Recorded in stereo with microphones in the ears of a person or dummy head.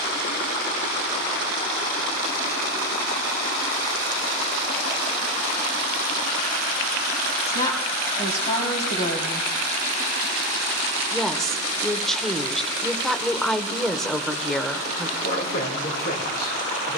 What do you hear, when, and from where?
7.5 s a woman speaking: 45° left (ahead or behind), 3 m
11.1 s a woman speaking: 5° right (ahead or behind), 0.9 m
15.2 s a man speaking: 45° left (ahead or behind), 4 m